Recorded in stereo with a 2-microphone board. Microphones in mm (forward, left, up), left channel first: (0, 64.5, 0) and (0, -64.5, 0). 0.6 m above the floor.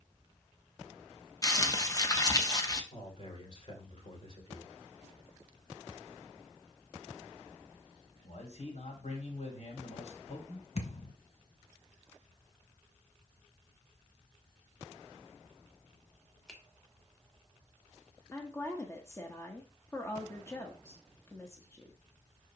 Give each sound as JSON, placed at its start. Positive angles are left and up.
{"t": 1.4, "sound": "crumpling", "side_deg": 30, "distance_m": 0.9}
{"t": 2.9, "sound": "a man speaking", "side_deg": 50, "distance_m": 2.0}
{"t": 8.2, "sound": "a man speaking", "side_deg": 65, "distance_m": 3.0}
{"t": 10.8, "sound": "a thud", "side_deg": 60, "distance_m": 1.2}
{"t": 16.5, "sound": "a finger snap", "side_deg": 5, "distance_m": 2.0}
{"t": 18.3, "sound": "a woman speaking", "side_deg": 20, "distance_m": 1.0}